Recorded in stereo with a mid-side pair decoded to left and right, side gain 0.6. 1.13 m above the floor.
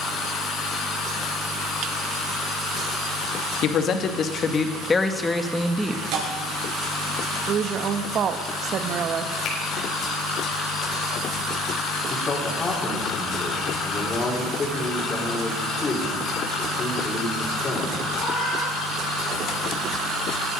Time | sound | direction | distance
3.6 | a man speaking | 55° left | 1.9 m
6.1 | a thud | 65° right | 6 m
7.5 | a woman speaking | 45° right | 1.3 m
9.4 | a finger snap | 60° left | 4 m
12.1 | a man speaking | 30° left | 4 m
18.1 | a cat meowing | 55° left | 4.5 m